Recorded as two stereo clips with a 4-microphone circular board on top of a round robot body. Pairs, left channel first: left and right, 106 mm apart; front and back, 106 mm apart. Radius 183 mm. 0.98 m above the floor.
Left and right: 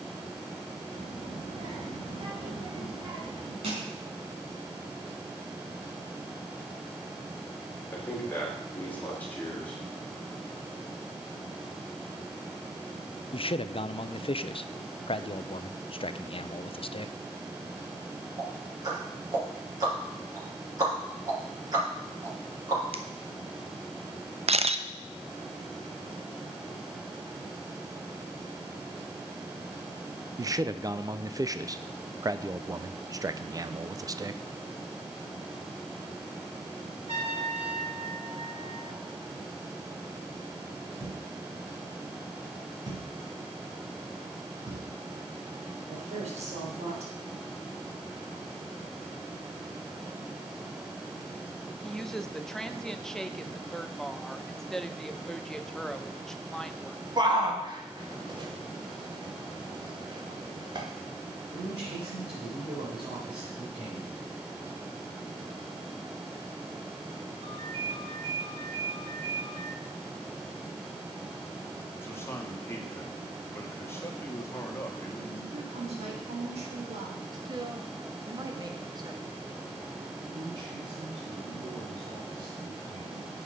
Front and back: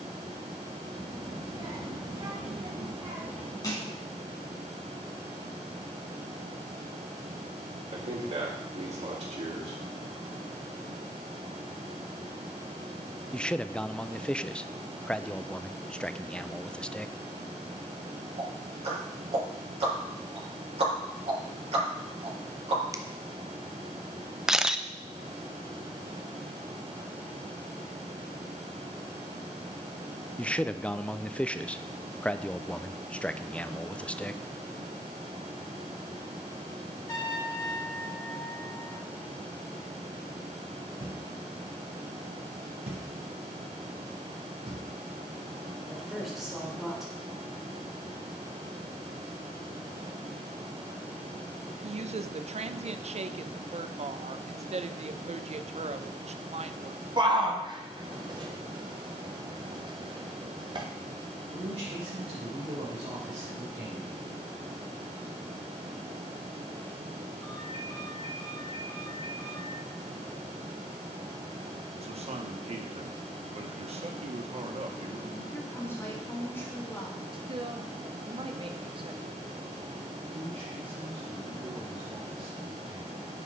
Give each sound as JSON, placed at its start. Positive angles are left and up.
{"t": 0.9, "sound": "a child speaking", "azimuth_deg": -120, "distance_m": 4.0}
{"t": 3.6, "sound": "crushing", "azimuth_deg": -60, "distance_m": 5.5}
{"t": 7.9, "sound": "a man speaking", "azimuth_deg": 165, "distance_m": 4.5}
{"t": 13.3, "sound": "a man speaking", "azimuth_deg": 80, "distance_m": 0.7}
{"t": 18.4, "sound": "ticking", "azimuth_deg": -145, "distance_m": 6.0}
{"t": 22.9, "sound": "a finger snap", "azimuth_deg": -120, "distance_m": 1.0}
{"t": 24.5, "sound": "a camera shutter", "azimuth_deg": -95, "distance_m": 0.8}
{"t": 30.4, "sound": "a man speaking", "azimuth_deg": -70, "distance_m": 0.9}
{"t": 37.1, "sound": "a trumpet", "azimuth_deg": -60, "distance_m": 6.5}
{"t": 41.0, "sound": "a thud", "azimuth_deg": -150, "distance_m": 7.0}
{"t": 45.9, "sound": "a woman speaking", "azimuth_deg": -95, "distance_m": 3.5}
{"t": 51.8, "sound": "a woman speaking", "azimuth_deg": 175, "distance_m": 0.9}
{"t": 57.2, "sound": "a shout", "azimuth_deg": -135, "distance_m": 2.5}
{"t": 61.5, "sound": "a man speaking", "azimuth_deg": -140, "distance_m": 4.0}
{"t": 67.4, "sound": "a ringtone", "azimuth_deg": -60, "distance_m": 7.5}
{"t": 72.0, "sound": "a man speaking", "azimuth_deg": 160, "distance_m": 2.0}
{"t": 75.5, "sound": "a woman speaking", "azimuth_deg": -70, "distance_m": 4.0}
{"t": 77.3, "sound": "a man speaking", "azimuth_deg": -140, "distance_m": 1.6}
{"t": 80.3, "sound": "a man speaking", "azimuth_deg": -140, "distance_m": 3.0}